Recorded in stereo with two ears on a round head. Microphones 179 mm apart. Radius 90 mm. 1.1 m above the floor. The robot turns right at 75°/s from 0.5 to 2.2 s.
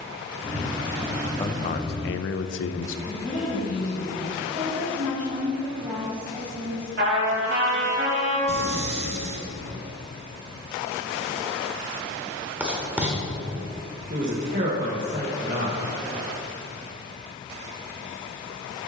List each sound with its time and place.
1.4 s a man speaking: 15° left, 0.6 m; by 3.0 s 75° left, 0.6 m
3.1 s a woman speaking: 10° left (ahead or behind), 2 m
4.4 s a woman speaking: 25° right (ahead or behind), 3 m
7.0 s a trumpet: 55° right (ahead or behind), 3.5 m
8.5 s breathing: 35° right (ahead or behind), 1.3 m
12.6 s writing: 10° right (ahead or behind), 1.3 m
14.1 s a man speaking: 40° right (ahead or behind), 1.5 m